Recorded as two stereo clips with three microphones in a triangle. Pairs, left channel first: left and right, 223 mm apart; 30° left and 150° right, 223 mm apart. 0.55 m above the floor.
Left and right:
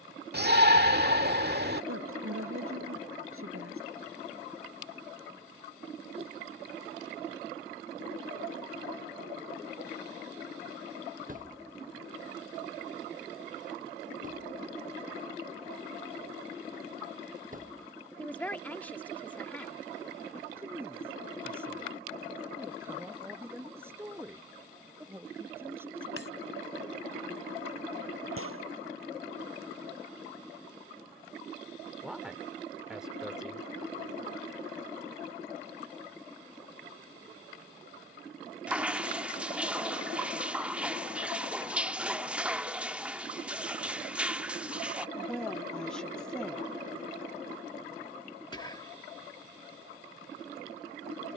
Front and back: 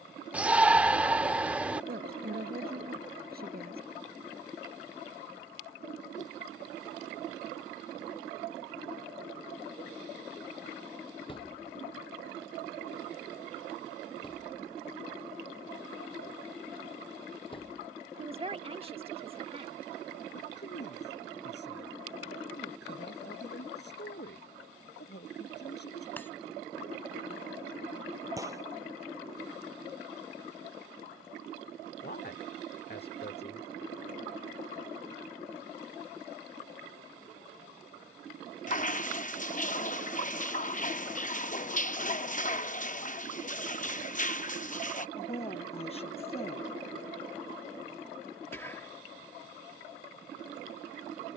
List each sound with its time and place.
0.3 s a shout: 65° right
1.9 s a woman speaking: 105° right
6.2 s a whoosh: 25° right
11.3 s a thud: 35° right
18.2 s a man speaking: 170° left
20.3 s a man speaking: 10° right
26.2 s breaking glass: 110° left
28.4 s a gunshot: 75° right
32.0 s a man speaking: 5° right
38.7 s dripping: 10° right
45.2 s a woman speaking: 5° left
48.5 s whispering: 85° left